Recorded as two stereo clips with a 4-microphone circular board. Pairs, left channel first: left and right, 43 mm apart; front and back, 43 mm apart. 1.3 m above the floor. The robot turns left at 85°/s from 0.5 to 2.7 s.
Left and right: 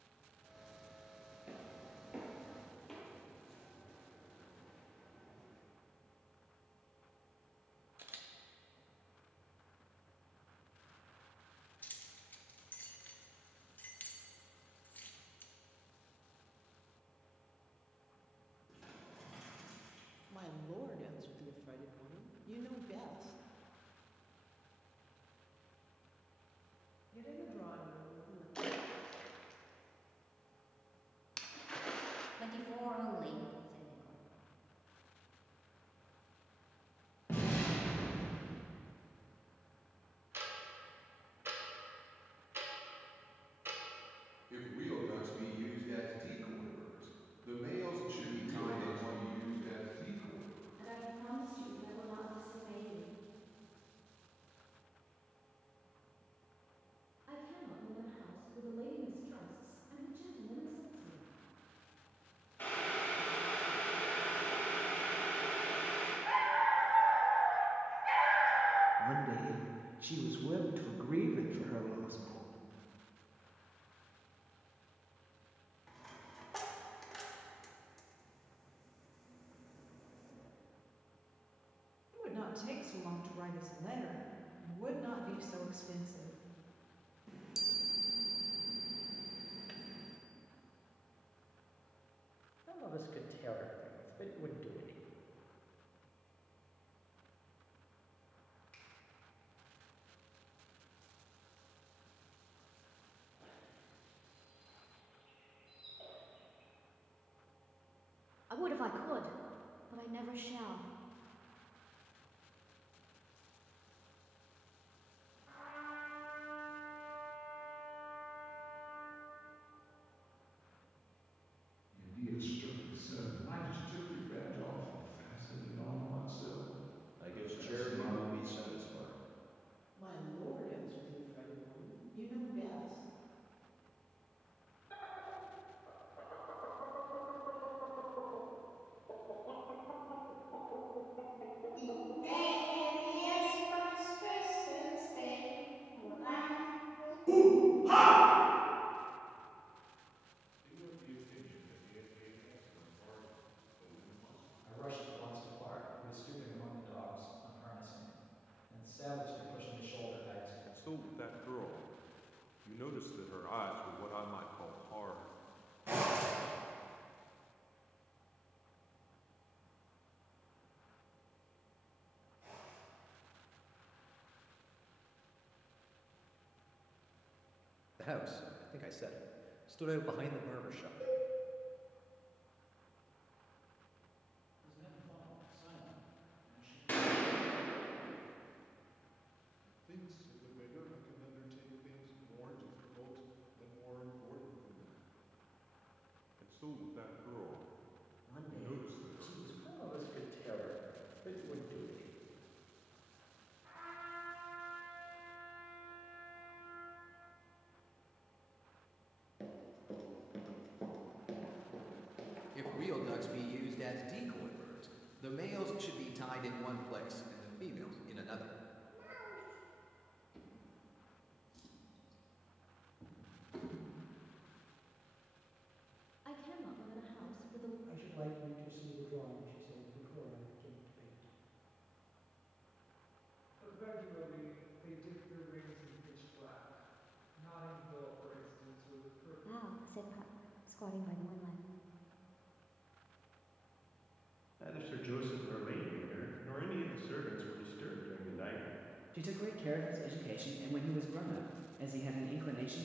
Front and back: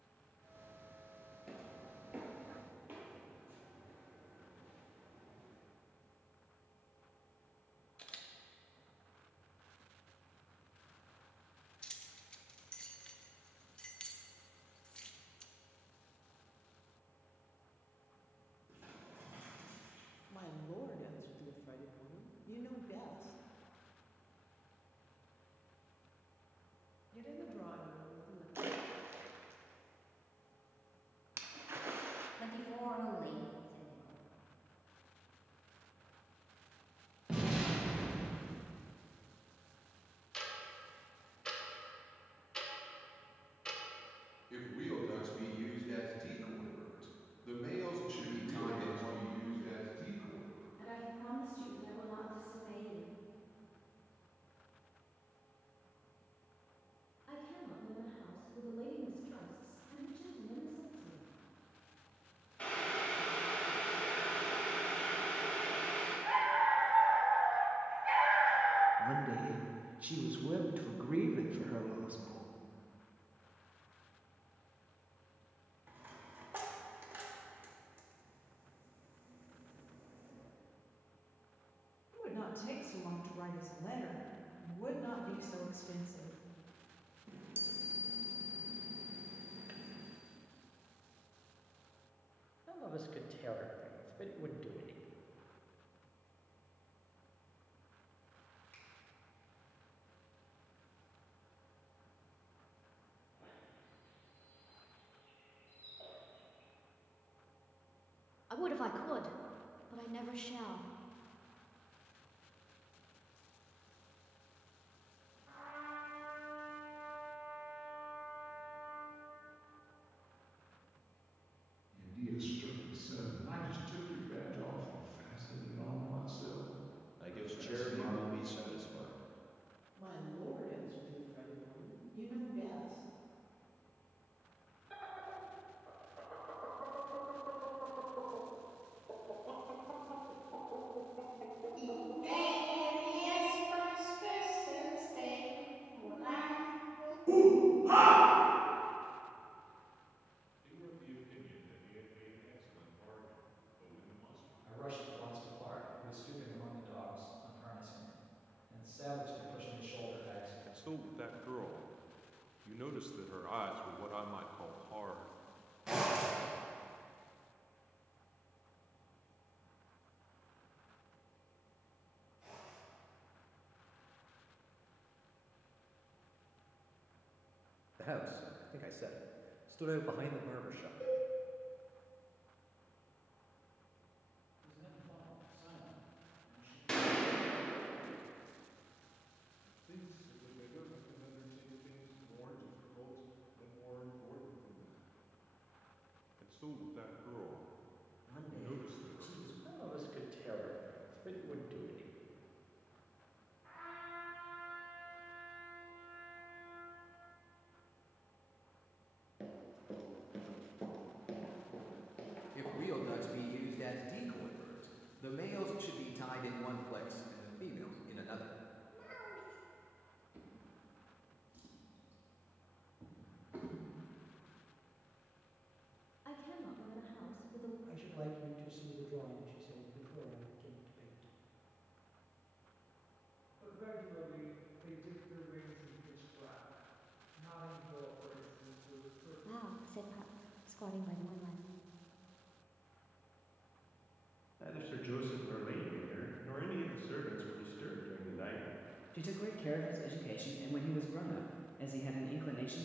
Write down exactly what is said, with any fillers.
My lord, answered the affrighted woman, you know best. Yet in the drawing room, twenty-four only, said Nicola. If real ducks be used as decoy birds, the males should be tied in one. Be used as decoy birds. And I have promised you that I will not disobey you. I cannot live in a house where the lady mistrusts and her gentleman insults me. One day, she was whipped for grieving for her lost bowl. It would not take so long to write his letter, and would not be so expensive. Some of us could tailor things, but it wouldn't do any good. I would if I could, but I never shall. Indeed, it struck me sudden. I just took your badge off and fastened it on myself. I guess Cherubim will be satisfied. My lord, answered the affrighted woman, you know best. There is my special thing, what I will do. Ha! Being of the opinion that he had made an excellent bargain, but when he must... I rushed at Officer Clark, who was stooping among the dogs, unharnessing him, and savagely pushing his shoulder back so... Still with that girl, you noticed that her eyes were what I might call hard. The house, I think I said it, stood out behind the barber shop. His men followed, silent, and ashamed. Thinks that the beggar can undertake things more difficult and more important than that. And so with that girl. One day, that she was... Some of us could tailor things, but it wouldn't do any good. If real ducks be used as decoy birds, the males should be tied in one place and the females in another. I cannot live in a house where the... I should like you to see the drawing, she said, before I begin to paint. Eventually, they dipped their wings in pitch black. Notting Hill, for instance, was perfect. Ah, said Puck, squatting by the woodline. Neither Sir Joseph nor Lady Winter, nor any of the servants were disturbed during the night. She took great care of his education, and when he was grown up, as he had an inclination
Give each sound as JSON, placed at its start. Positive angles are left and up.
{"t": 1.5, "sound": "footsteps", "azimuth_deg": -85, "distance_m": 1.5}
{"t": 8.0, "sound": "a camera shutter", "azimuth_deg": -60, "distance_m": 0.6}
{"t": 11.8, "sound": "keys jangling", "azimuth_deg": 65, "distance_m": 0.5}
{"t": 18.7, "sound": "crumpling", "azimuth_deg": 180, "distance_m": 2.5}
{"t": 20.3, "sound": "a woman speaking", "azimuth_deg": -10, "distance_m": 0.7}
{"t": 27.1, "sound": "a woman speaking", "azimuth_deg": 70, "distance_m": 1.3}
{"t": 28.6, "sound": "a splash", "azimuth_deg": 160, "distance_m": 0.6}
{"t": 32.4, "sound": "a woman speaking", "azimuth_deg": -15, "distance_m": 1.1}
{"t": 37.3, "sound": "an explosion", "azimuth_deg": 110, "distance_m": 1.6}
{"t": 40.3, "sound": "ticking", "azimuth_deg": -75, "distance_m": 0.8}
{"t": 44.5, "sound": "a man speaking", "azimuth_deg": -75, "distance_m": 1.9}
{"t": 48.2, "sound": "a man speaking", "azimuth_deg": 150, "distance_m": 1.9}
{"t": 50.8, "sound": "a woman speaking", "azimuth_deg": -20, "distance_m": 2.5}
{"t": 57.3, "sound": "a woman speaking", "azimuth_deg": -60, "distance_m": 1.0}
{"t": 62.6, "sound": "boiling", "azimuth_deg": 55, "distance_m": 1.6}
{"t": 66.2, "sound": "a dog barking", "azimuth_deg": -165, "distance_m": 1.1}
{"t": 69.0, "sound": "a woman speaking", "azimuth_deg": -125, "distance_m": 0.8}
{"t": 75.9, "sound": "a dropped coin", "azimuth_deg": 175, "distance_m": 1.0}
{"t": 82.1, "sound": "a woman speaking", "azimuth_deg": -30, "distance_m": 1.2}
{"t": 87.3, "sound": "a chime", "azimuth_deg": -170, "distance_m": 0.5}
{"t": 92.7, "sound": "a man speaking", "azimuth_deg": 65, "distance_m": 0.8}
{"t": 98.7, "sound": "a finger snap", "azimuth_deg": 35, "distance_m": 1.8}
{"t": 103.4, "sound": "a squeak", "azimuth_deg": -15, "distance_m": 3.0}
{"t": 108.5, "sound": "a woman speaking", "azimuth_deg": -65, "distance_m": 0.6}
{"t": 115.5, "sound": "a trumpet", "azimuth_deg": -155, "distance_m": 2.5}
{"t": 121.9, "sound": "a man speaking", "azimuth_deg": 110, "distance_m": 3.0}
{"t": 127.2, "sound": "a man speaking", "azimuth_deg": -85, "distance_m": 1.2}
{"t": 130.0, "sound": "a woman speaking", "azimuth_deg": 175, "distance_m": 2.0}
{"t": 134.9, "sound": "laughter", "azimuth_deg": 100, "distance_m": 1.2}
{"t": 141.7, "sound": "singing", "azimuth_deg": 115, "distance_m": 1.0}
{"t": 147.3, "sound": "a shout", "azimuth_deg": -175, "distance_m": 1.2}
{"t": 150.6, "sound": "a man speaking", "azimuth_deg": 105, "distance_m": 2.0}
{"t": 154.6, "sound": "a man speaking", "azimuth_deg": 130, "distance_m": 3.0}
{"t": 160.7, "sound": "a man speaking", "azimuth_deg": 115, "distance_m": 0.5}
{"t": 165.9, "sound": "a zipper", "azimuth_deg": -105, "distance_m": 1.3}
{"t": 172.4, "sound": "a zipper", "azimuth_deg": -110, "distance_m": 3.0}
{"t": 178.0, "sound": "a man speaking", "azimuth_deg": -165, "distance_m": 0.6}
{"t": 181.0, "sound": "a cowbell", "azimuth_deg": -35, "distance_m": 1.7}
{"t": 184.6, "sound": "a man speaking", "azimuth_deg": -155, "distance_m": 2.0}
{"t": 186.9, "sound": "a gunshot", "azimuth_deg": 70, "distance_m": 1.2}
{"t": 189.6, "sound": "a man speaking", "azimuth_deg": -5, "distance_m": 1.3}
{"t": 196.4, "sound": "a man speaking", "azimuth_deg": -120, "distance_m": 0.5}
{"t": 198.3, "sound": "a woman speaking", "azimuth_deg": 40, "distance_m": 1.2}
{"t": 199.7, "sound": "a man speaking", "azimuth_deg": 115, "distance_m": 1.2}
{"t": 203.6, "sound": "a trumpet", "azimuth_deg": -75, "distance_m": 3.0}
{"t": 209.4, "sound": "running footsteps", "azimuth_deg": 165, "distance_m": 1.3}
{"t": 212.6, "sound": "a man speaking", "azimuth_deg": 5, "distance_m": 0.9}
{"t": 218.9, "sound": "a child speaking", "azimuth_deg": -60, "distance_m": 1.0}
{"t": 220.3, "sound": "a drawer", "azimuth_deg": 175, "distance_m": 1.0}
{"t": 226.2, "sound": "a woman speaking", "azimuth_deg": 25, "distance_m": 1.0}
{"t": 227.9, "sound": "a man speaking", "azimuth_deg": -110, "distance_m": 1.6}
{"t": 233.6, "sound": "a woman speaking", "azimuth_deg": 150, "distance_m": 3.0}
{"t": 239.4, "sound": "a woman speaking", "azimuth_deg": 55, "distance_m": 0.5}
{"t": 244.6, "sound": "a man speaking", "azimuth_deg": 40, "distance_m": 1.3}
{"t": 249.1, "sound": "a man speaking", "azimuth_deg": -45, "distance_m": 0.6}